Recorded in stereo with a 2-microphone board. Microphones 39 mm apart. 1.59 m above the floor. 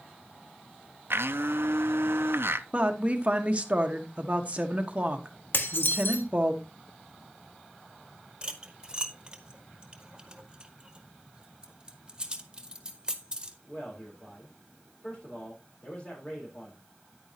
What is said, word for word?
But we finally started about seven o'clock. Lieutenant Bulb Well, he replied, first of all, there was that raid upon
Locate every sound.
1.1 s a blender: 80° right, 0.6 m
2.7 s a woman speaking: 35° right (ahead or behind), 1.5 m
5.5 s dishes clattering: 60° left (ahead or behind), 1.7 m
8.4 s cutlery clinking: 20° right (ahead or behind), 1.4 m
13.7 s a man speaking: 40° left (ahead or behind), 4.5 m